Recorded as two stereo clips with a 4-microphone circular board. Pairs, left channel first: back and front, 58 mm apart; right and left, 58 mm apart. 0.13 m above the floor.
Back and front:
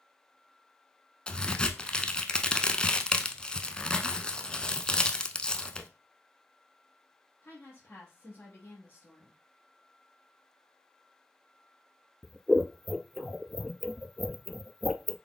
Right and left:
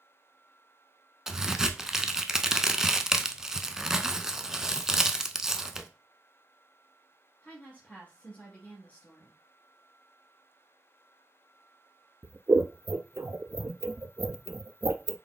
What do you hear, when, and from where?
1.3 s a crack: 145° left, 0.5 m
7.4 s a woman speaking: 145° right, 2 m
12.2 s scissors: 90° left, 0.5 m